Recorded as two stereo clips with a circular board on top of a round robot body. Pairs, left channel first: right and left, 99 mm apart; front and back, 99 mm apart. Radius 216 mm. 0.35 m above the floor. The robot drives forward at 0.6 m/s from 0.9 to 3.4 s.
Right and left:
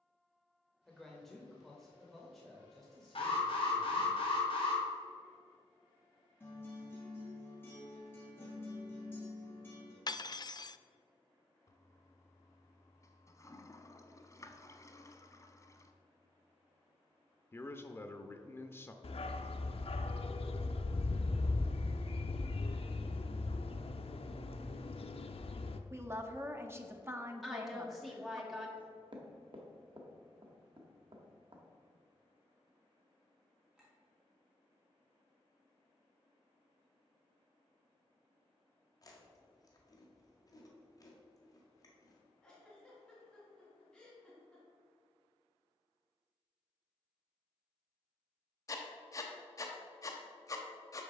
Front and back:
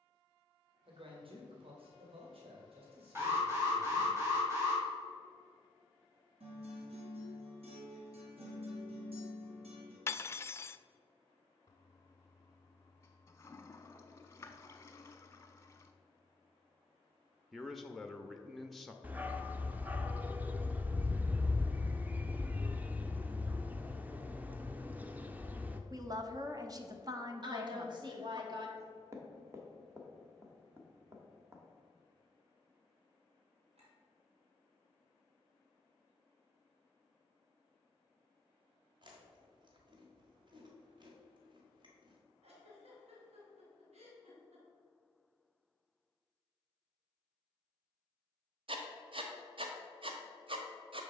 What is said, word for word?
A Grand Duke pots the vulture just as sweet as Here is a letter written in summer. We love her, and she's a fine cold I don't mother. see why God...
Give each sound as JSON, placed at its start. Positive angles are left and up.
{"t": 0.9, "sound": "a man speaking", "azimuth_deg": -175, "distance_m": 1.8}
{"t": 3.1, "sound": "an alarm", "azimuth_deg": -115, "distance_m": 3.0}
{"t": 6.4, "sound": "a guitar", "azimuth_deg": -160, "distance_m": 2.0}
{"t": 10.1, "sound": "cutlery clinking", "azimuth_deg": -60, "distance_m": 0.5}
{"t": 11.7, "sound": "a toilet flushing", "azimuth_deg": -50, "distance_m": 1.0}
{"t": 17.5, "sound": "a man speaking", "azimuth_deg": -90, "distance_m": 0.8}
{"t": 19.0, "sound": "a dog barking", "azimuth_deg": -105, "distance_m": 0.6}
{"t": 25.9, "sound": "a woman speaking", "azimuth_deg": 150, "distance_m": 1.0}
{"t": 27.4, "sound": "a woman speaking", "azimuth_deg": 180, "distance_m": 1.9}
{"t": 28.8, "sound": "knocking", "azimuth_deg": 120, "distance_m": 1.3}
{"t": 33.8, "sound": "a clink", "azimuth_deg": 170, "distance_m": 3.0}
{"t": 39.0, "sound": "chewing", "azimuth_deg": -140, "distance_m": 1.5}
{"t": 42.4, "sound": "a giggle", "azimuth_deg": -175, "distance_m": 2.0}
{"t": 48.7, "sound": "writing", "azimuth_deg": -145, "distance_m": 0.8}